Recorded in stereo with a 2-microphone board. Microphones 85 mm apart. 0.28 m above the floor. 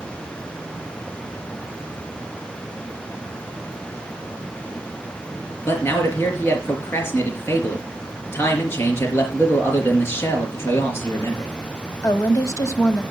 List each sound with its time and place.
5.7 s a man speaking: 30° left (ahead or behind), 4.5 m
12.0 s a woman speaking: 40° left (ahead or behind), 1.2 m